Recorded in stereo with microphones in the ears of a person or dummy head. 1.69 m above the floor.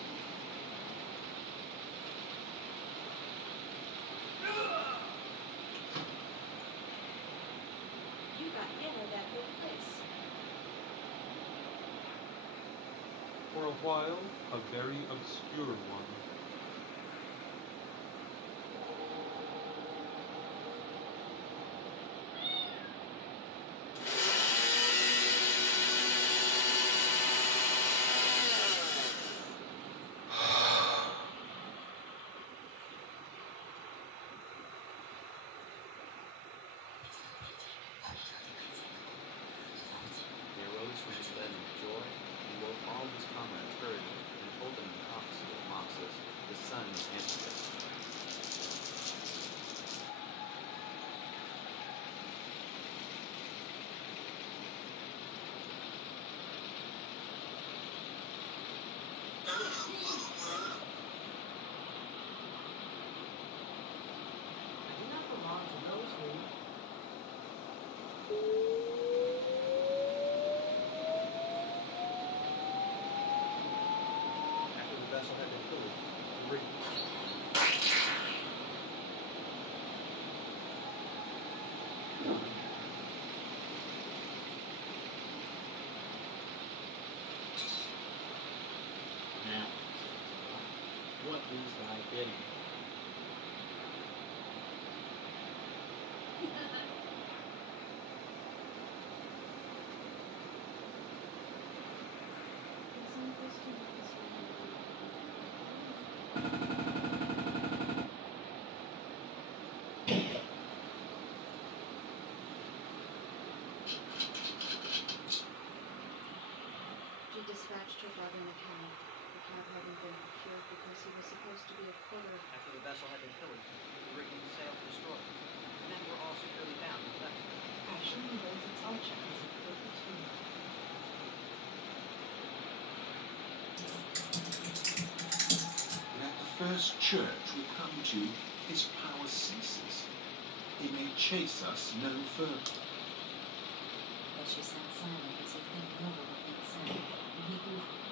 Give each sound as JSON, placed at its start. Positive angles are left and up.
{"t": 4.4, "sound": "a scream", "side_deg": -75, "distance_m": 1.1}
{"t": 5.7, "sound": "a drawer", "side_deg": -60, "distance_m": 1.9}
{"t": 8.3, "sound": "a woman speaking", "side_deg": 40, "distance_m": 0.8}
{"t": 13.5, "sound": "a man speaking", "side_deg": 20, "distance_m": 0.5}
{"t": 18.6, "sound": "a whoosh", "side_deg": -70, "distance_m": 1.8}
{"t": 22.3, "sound": "a cat meowing", "side_deg": -45, "distance_m": 2.5}
{"t": 23.9, "sound": "a blender", "side_deg": 15, "distance_m": 0.7}
{"t": 30.3, "sound": "breathing", "side_deg": -70, "distance_m": 1.7}
{"t": 37.0, "sound": "whispering", "side_deg": -55, "distance_m": 2.0}
{"t": 40.6, "sound": "a man speaking", "side_deg": 20, "distance_m": 0.6}
{"t": 46.9, "sound": "crumpling", "side_deg": 60, "distance_m": 0.7}
{"t": 59.4, "sound": "a cough", "side_deg": 0, "distance_m": 1.3}
{"t": 64.9, "sound": "a man speaking", "side_deg": -55, "distance_m": 2.0}
{"t": 68.3, "sound": "an explosion", "side_deg": 35, "distance_m": 0.6}
{"t": 74.8, "sound": "a man speaking", "side_deg": 35, "distance_m": 0.5}
{"t": 76.8, "sound": "a bird", "side_deg": -20, "distance_m": 1.4}
{"t": 82.2, "sound": "a piano", "side_deg": -40, "distance_m": 1.2}
{"t": 87.6, "sound": "cutlery clinking", "side_deg": 0, "distance_m": 1.3}
{"t": 89.4, "sound": "a man speaking", "side_deg": -10, "distance_m": 1.2}
{"t": 96.4, "sound": "laughter", "side_deg": -75, "distance_m": 1.2}
{"t": 103.0, "sound": "a woman speaking", "side_deg": -55, "distance_m": 0.8}
{"t": 106.3, "sound": "a gunshot", "side_deg": -50, "distance_m": 1.5}
{"t": 110.1, "sound": "a gunshot", "side_deg": -50, "distance_m": 1.7}
{"t": 113.9, "sound": "breathing", "side_deg": -15, "distance_m": 1.2}
{"t": 117.3, "sound": "a woman speaking", "side_deg": -70, "distance_m": 0.8}
{"t": 122.5, "sound": "a man speaking", "side_deg": 5, "distance_m": 1.1}
{"t": 127.8, "sound": "a woman speaking", "side_deg": -5, "distance_m": 1.3}
{"t": 133.8, "sound": "typing on a keyboard", "side_deg": -50, "distance_m": 1.8}
{"t": 136.1, "sound": "a man speaking", "side_deg": -15, "distance_m": 1.0}
{"t": 142.7, "sound": "a crack", "side_deg": -75, "distance_m": 0.5}
{"t": 144.4, "sound": "a woman speaking", "side_deg": -60, "distance_m": 1.3}
{"t": 146.9, "sound": "a gunshot", "side_deg": 10, "distance_m": 0.7}